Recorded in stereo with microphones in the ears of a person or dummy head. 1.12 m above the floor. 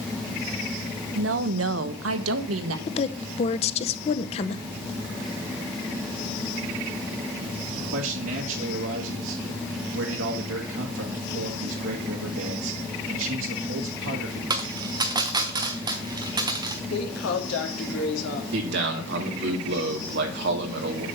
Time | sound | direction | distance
1.1 | a woman speaking | 60° right (ahead or behind) | 0.9 m
2.9 | a woman speaking | 35° left (ahead or behind) | 0.9 m
7.8 | a man speaking | 75° right (ahead or behind) | 1.8 m
14.5 | a dropped coin | 20° right (ahead or behind) | 1.2 m
16.9 | a woman speaking | 75° left (ahead or behind) | 1.8 m
18.5 | a man speaking | 60° right (ahead or behind) | 2.0 m